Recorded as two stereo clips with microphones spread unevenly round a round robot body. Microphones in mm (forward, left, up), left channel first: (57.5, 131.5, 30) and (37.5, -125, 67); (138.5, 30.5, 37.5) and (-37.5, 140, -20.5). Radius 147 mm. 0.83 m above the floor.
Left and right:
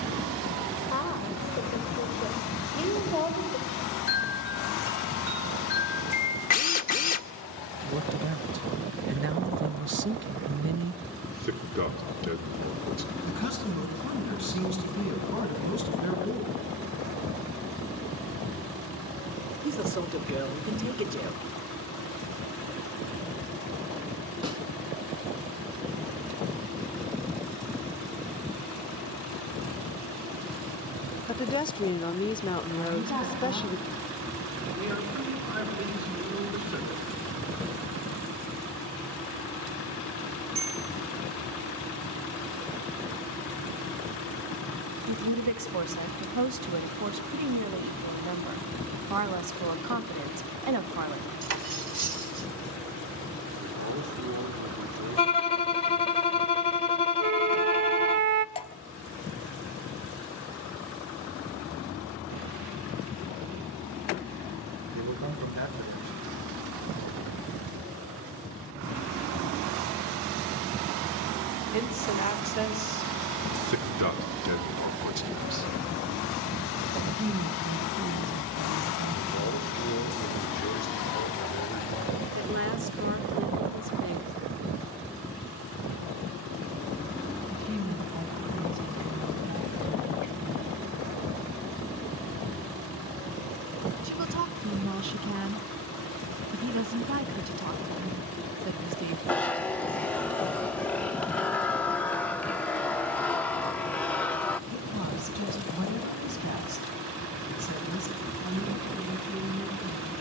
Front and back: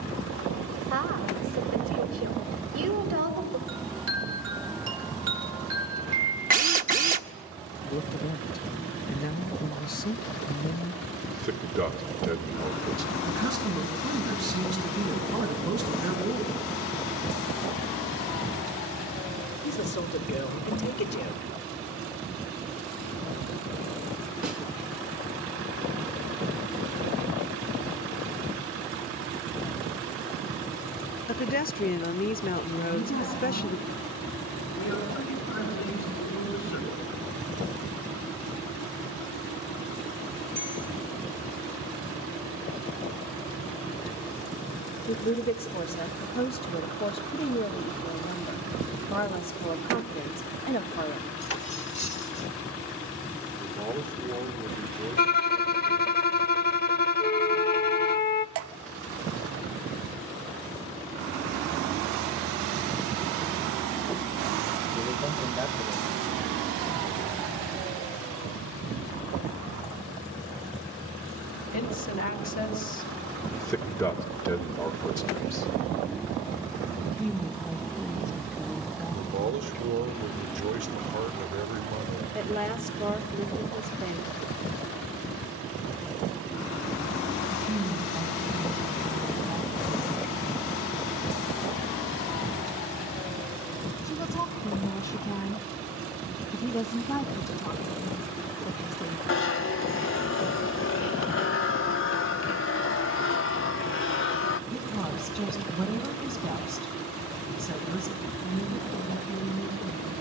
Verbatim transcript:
Đó, yếu số Work it out, and then when you see many... Thick gut, dead mortals. The custom of plunder seems to be a part of most of their rule. He's assaulted girl, he can take a joke. A pedestrian on these mountain roads, especially... With Ludovic Sforza proposed to enforce pretty nearly equal number, far less full of confidence, and of Harlem. Instant access. Thick dot, dead in our footsteps. You know how pleased I come. The tallest world will rejoice the heart of everyone. At last Garth lifted his face. If you know how pleased I come with that perfect hand. She will talk to him all she can. But he doesn't like her to talk to him, said Mercedes. It was just whatever is best, said Lizzie, and they went over to a new camp.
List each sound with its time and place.
0.9 s a woman speaking: 150° left, 4.5 m
3.7 s a chime: 175° right, 4.5 m
6.5 s a drill: 130° left, 1.3 m
7.8 s a man speaking: 80° right, 0.6 m
11.2 s a man speaking: 155° right, 2.5 m
13.3 s a man speaking: 165° right, 8.5 m
19.6 s a man speaking: 55° right, 2.5 m
24.4 s a snare drum: 170° right, 1.9 m
31.3 s a woman speaking: 20° left, 0.7 m
32.8 s a woman speaking: 90° right, 8 m
34.8 s a man speaking: 60° right, 9 m
40.5 s a bell: 135° right, 2.5 m
45.1 s a woman speaking: 95° right, 1.6 m
51.4 s cutlery clinking: 85° right, 2 m
53.6 s a man speaking: 140° right, 2 m
55.2 s a violin: 20° left, 0.7 m
57.2 s a flute: 90° right, 0.9 m
58.5 s dripping: 155° left, 0.7 m
64.9 s a man speaking: 130° right, 3 m
71.7 s a woman speaking: 80° right, 2.5 m
73.5 s a man speaking: 120° right, 2.5 m
77.0 s a woman speaking: 140° right, 1.2 m
79.1 s a man speaking: 140° left, 2 m
82.3 s a woman speaking: 145° right, 2 m
87.5 s a woman speaking: 150° right, 6.5 m
94.0 s a woman speaking: 120° right, 1.1 m
99.3 s a zipper: straight ahead, 0.6 m
104.7 s a woman speaking: 140° right, 5.5 m
108.4 s a woman speaking: 105° right, 7.5 m